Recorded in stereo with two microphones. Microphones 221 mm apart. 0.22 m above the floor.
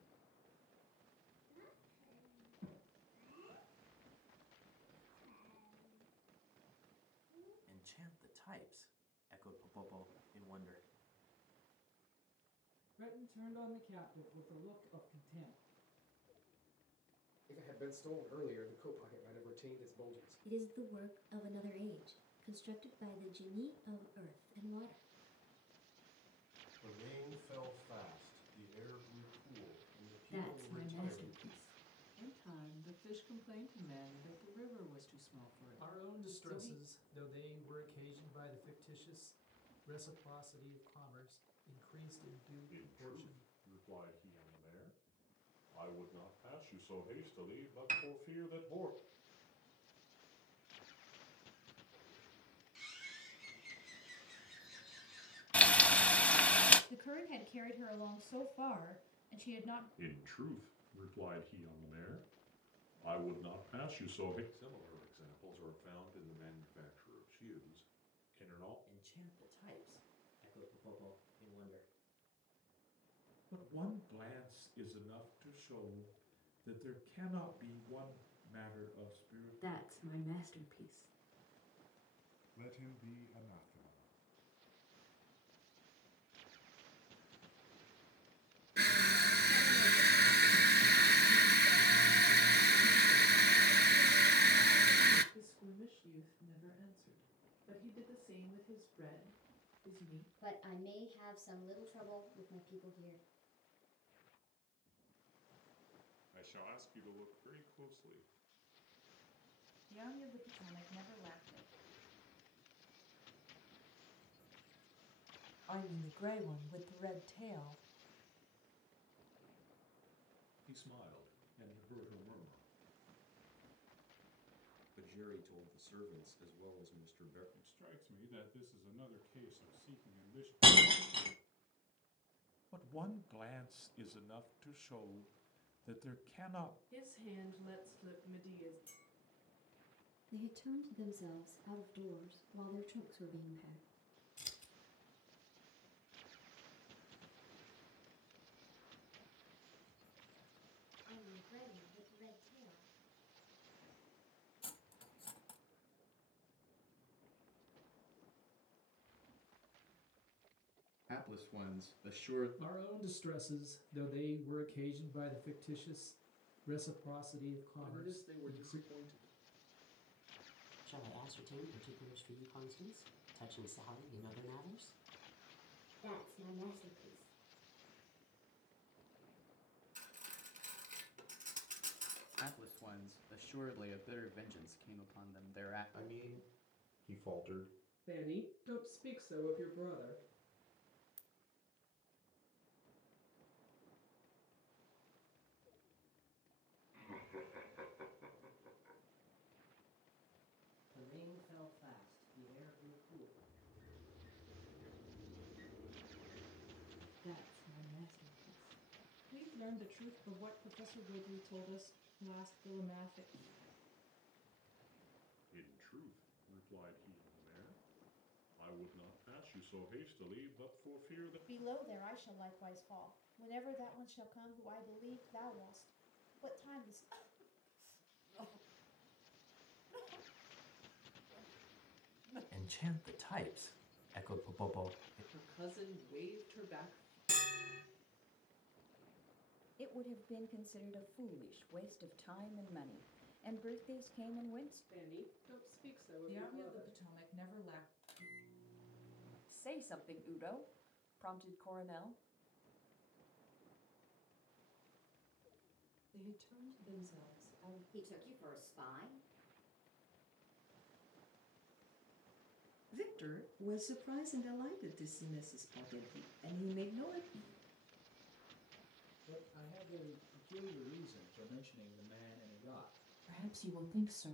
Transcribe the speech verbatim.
Enchant the types, echoed Popopo in wonder. Breton turned on the captive with a look of contempt. If it had been stolen earlier, the coat pocket might have retained its bulges. It is the work of another age, constructed by the genie of earth and water. The rain fell fast, the air grew cool, and the people That's my masterpiece. In time, the fish complained to men that the river was too small for it. Our own distresses, so we... though they were occasioned by the fictitious reciprocity of commerce, increased in due in proportion. Truth, replied he and the mayor, I would not pass you so hastily, but for fear that Bort. The current had carried her along so far, and she had not... In truth, replied he on the mare, I would not pass you so hastily. Similar examples are found in the manufacture of shoes. Can it all... Enchant the types, echoed Popopo in wonder. But one glance is enough to show that there cannot be one matter of spirit. That's my masterpiece. Let him be anathema. The squeamish youth never answered, but he did the same with his bread, his meat. But I may have some little trouble with my people here. I shall ask you to look very closely. The Army of the Potomac never lacked it. I mean the gray one with the red tail. He smiled and heard her murmur. But Jerry told the servants as well as Mister Bear. It strikes me that this is another case of seeking ambition. But one glance is enough to show that there cannot... His hand let slip Medea's. They had turned themselves out of doors while their trunks were being packed. I mean the gray one with the red tail. Hapless ones, assured our own distresses, though they were occasioned by the fictitious reciprocity of commerce. Under this they were disappointed. Shall I ascertain particulars for you, Constance, touching Sally and other matters? That's my masterpiece. Hapless ones, assuredly a bitter vengeance came upon them thereafter. I mean, he faltered. Fanny, don't speak so of your brother. The rain fell fast, the air grew cool. That's my masterpiece. We've learned the truth of what Professor Gregory told us last Philomathic. In truth, replied he and the mayor, I would not pass you so hastily, but for fear that... Below there I shall likewise fall, whenever that one shall come who I believe thou wast. What time is... Enchant the types, echoed Popopo. Her cousin waved her back. It would have been considered a foolish waste of time and money, and birthdays came and went. Fanny, don't speak so. The Army of the Potomac never lacked. Say something, Udo, prompted Coronel. They had turned themselves out. He took you for a spy? Victor was surprised and delighted to see Missus Pontellier, and he made no appeal. But I have a peculiar reason for mentioning the man in a yacht. Perhaps you will think, sir,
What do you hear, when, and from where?
1.5 s a child speaking: 40° right (ahead or behind), 1.8 m
7.7 s a man speaking: 10° right (ahead or behind), 1.4 m
13.0 s a man speaking: 65° right (ahead or behind), 3 m
17.5 s a man speaking: 10° left (ahead or behind), 5.5 m
20.4 s a woman speaking: 50° right (ahead or behind), 2.0 m
26.8 s a man speaking: 10° right (ahead or behind), 6 m
30.3 s a woman speaking: 30° left (ahead or behind), 4 m
32.2 s a woman speaking: centre (ahead or behind), 3 m
35.8 s a man speaking: 25° left (ahead or behind), 2.5 m
42.7 s a man speaking: 15° left (ahead or behind), 6.5 m
47.9 s a piano: 35° right (ahead or behind), 1.1 m
52.8 s a bird: centre (ahead or behind), 2.5 m
55.5 s frying: 5° left (ahead or behind), 0.5 m
56.9 s a woman speaking: 35° left (ahead or behind), 1.4 m
60.0 s a man speaking: 65° right (ahead or behind), 3 m
64.5 s a man speaking: 5° left (ahead or behind), 4.5 m
68.9 s a man speaking: 25° left (ahead or behind), 5.5 m
73.5 s a man speaking: 70° right (ahead or behind), 3.5 m
79.6 s a woman speaking: 15° left (ahead or behind), 3 m
82.6 s a man speaking: 40° left (ahead or behind), 1.8 m
88.8 s crushing: 50° right (ahead or behind), 0.6 m
95.3 s a woman speaking: 10° left (ahead or behind), 4.5 m
100.4 s a woman speaking: 20° left (ahead or behind), 6.5 m
106.3 s a man speaking: 45° right (ahead or behind), 1.7 m
109.9 s a woman speaking: 5° left (ahead or behind), 1.8 m
115.7 s a woman speaking: 25° left (ahead or behind), 1.2 m
120.7 s a man speaking: 55° right (ahead or behind), 2.5 m
125.0 s a man speaking: 50° right (ahead or behind), 1.7 m
127.5 s a man speaking: 30° right (ahead or behind), 1.5 m
130.6 s breaking glass: 25° right (ahead or behind), 1.0 m
132.7 s a man speaking: centre (ahead or behind), 1.0 m
136.9 s a woman speaking: 10° right (ahead or behind), 4.5 m
138.9 s a clink: 10° left (ahead or behind), 7 m
140.3 s a woman speaking: 50° right (ahead or behind), 3.5 m
144.4 s scissors: 35° left (ahead or behind), 1.1 m
151.1 s a woman speaking: 30° left (ahead or behind), 4 m
154.6 s cutlery clinking: 25° left (ahead or behind), 0.5 m
161.1 s a man speaking: 50° right (ahead or behind), 2 m
162.6 s a man speaking: 30° left (ahead or behind), 4 m
167.8 s a man speaking: 70° right (ahead or behind), 3.5 m
170.9 s a woman speaking: 20° left (ahead or behind), 1.7 m
176.0 s a woman speaking: centre (ahead or behind), 7 m
179.9 s cutlery clinking: 35° right (ahead or behind), 1.4 m
182.4 s a man speaking: 10° left (ahead or behind), 1.0 m
185.9 s a man speaking: 25° right (ahead or behind), 2.5 m
188.1 s a woman speaking: 45° right (ahead or behind), 2.5 m
191.2 s a ringtone: 65° right (ahead or behind), 1.1 m
196.9 s laughter: 5° right (ahead or behind), 3.5 m
200.9 s a man speaking: 20° left (ahead or behind), 6.5 m
203.4 s a sliding door: 5° left (ahead or behind), 7 m
207.2 s a woman speaking: 30° right (ahead or behind), 3.5 m
209.3 s a woman speaking: 35° right (ahead or behind), 3 m
213.3 s a snare drum: 30° right (ahead or behind), 2 m
215.5 s a man speaking: 60° right (ahead or behind), 2.5 m
221.5 s a woman speaking: 30° left (ahead or behind), 1.3 m
227.1 s crying: 10° right (ahead or behind), 1.4 m
232.5 s a man speaking: 10° left (ahead or behind), 1.4 m
235.3 s a woman speaking: 5° right (ahead or behind), 4 m
237.3 s a bell: 35° right (ahead or behind), 1.8 m
239.8 s a woman speaking: 5° left (ahead or behind), 1.0 m
244.9 s a woman speaking: 5° left (ahead or behind), 5 m
246.3 s a woman speaking: 20° left (ahead or behind), 4.5 m
248.0 s a microwave: 25° left (ahead or behind), 1.6 m
249.5 s a woman speaking: 5° left (ahead or behind), 1.2 m
256.1 s a woman speaking: 25° right (ahead or behind), 3 m
257.9 s a woman speaking: 5° left (ahead or behind), 6 m
262.9 s a woman speaking: 65° right (ahead or behind), 3.5 m
267.3 s a snare drum: 30° left (ahead or behind), 4.5 m
269.3 s a man speaking: 30° left (ahead or behind), 5.5 m
273.3 s a woman speaking: 15° right (ahead or behind), 1.4 m